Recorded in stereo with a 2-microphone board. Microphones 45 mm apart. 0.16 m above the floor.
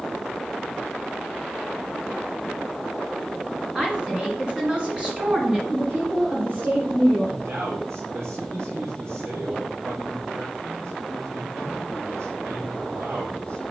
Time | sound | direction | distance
3.8 | a woman speaking | 25° right (ahead or behind) | 1.9 m
5.7 | a woman speaking | 50° right (ahead or behind) | 3 m
7.2 | a man speaking | 70° right (ahead or behind) | 4.5 m